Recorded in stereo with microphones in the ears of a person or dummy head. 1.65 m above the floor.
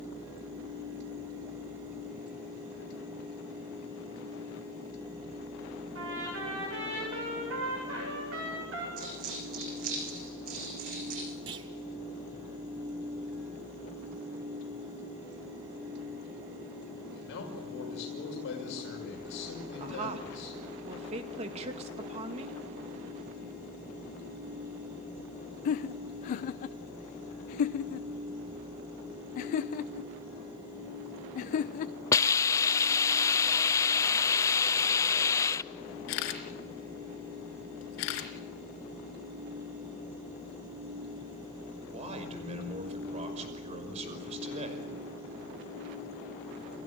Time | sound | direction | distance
6.0 | a trumpet | 70° right (ahead or behind) | 8.5 m
9.0 | a dropped coin | 40° right (ahead or behind) | 9.5 m
11.5 | a clunk | 25° right (ahead or behind) | 1.5 m
17.1 | a man speaking | 60° left (ahead or behind) | 6.5 m
19.8 | a woman speaking | 35° right (ahead or behind) | 2 m
25.6 | laughter | 40° left (ahead or behind) | 0.6 m
32.1 | a hiss | 10° left (ahead or behind) | 0.5 m
36.1 | a camera shutter | 65° left (ahead or behind) | 3 m
41.9 | a man speaking | 40° right (ahead or behind) | 5.5 m